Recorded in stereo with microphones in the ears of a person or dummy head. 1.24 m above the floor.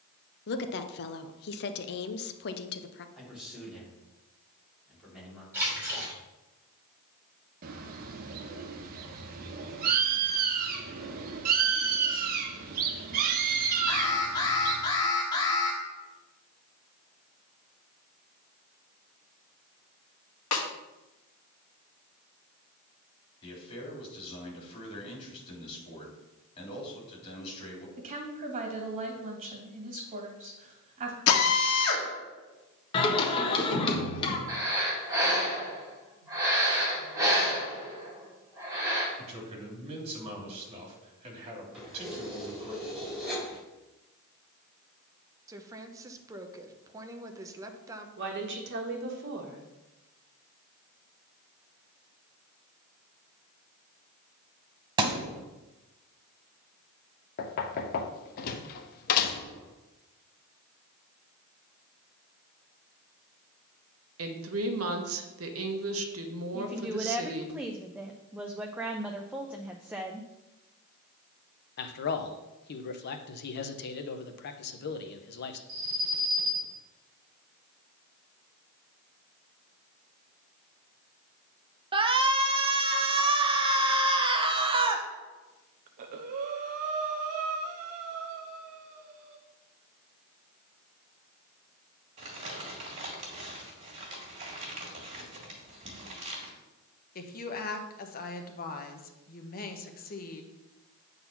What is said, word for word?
"Look at that fellow," he said to Ames, pointing to the prize. I pursued him, and for many months. The affair was designed to further interest in the sport and also to demonstrate what the Count provided a light luncheon in his quarters. After he took an immense amount of snuff and had a particularly great. Sir Francis broke it, pointing with his left thumb. Why didn't you tell me before? In three months, the English did more for the city. You can do whatever you please with it, was what Grandmother Fulton had said. After all, he would reflect as he hesitated over the practicability of his license. If you act as I advise, you may succeed.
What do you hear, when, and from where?
0.5 s a woman speaking: 55° left (ahead or behind), 0.6 m
3.1 s a man speaking: 5° right (ahead or behind), 3.5 m
5.5 s a splash: 15° right (ahead or behind), 3.5 m
7.6 s a bird: 50° right (ahead or behind), 0.9 m
13.9 s an alarm: 25° left (ahead or behind), 1.8 m
20.5 s a snare drum: 85° left, 1.5 m
23.4 s a man speaking: 30° left (ahead or behind), 3.5 m
28.0 s a woman speaking: 40° right (ahead or behind), 2 m
31.3 s a drill: 80° left, 1.6 m
32.9 s singing: 30° left (ahead or behind), 1.5 m
34.5 s breathing: 20° right (ahead or behind), 2.5 m
39.2 s a man speaking: 35° right (ahead or behind), 3 m
41.8 s keys jangling: 5° right (ahead or behind), 3.5 m
45.5 s a woman speaking: 20° right (ahead or behind), 0.9 m
48.2 s a woman speaking: 60° right (ahead or behind), 1.5 m
55.0 s a thud: 25° right (ahead or behind), 1.4 m
57.4 s knocking: 50° left (ahead or behind), 0.9 m
64.2 s a woman speaking: 70° right (ahead or behind), 1.2 m
66.5 s a woman speaking: 10° right (ahead or behind), 0.6 m
71.8 s a man speaking: 55° left (ahead or behind), 0.9 m
75.7 s an alarm: 25° right (ahead or behind), 4 m
81.9 s a shout: 25° right (ahead or behind), 0.9 m
85.9 s breathing: 45° right (ahead or behind), 0.8 m
92.2 s crumpling: 35° right (ahead or behind), 2.0 m
97.2 s a woman speaking: 45° left (ahead or behind), 1.1 m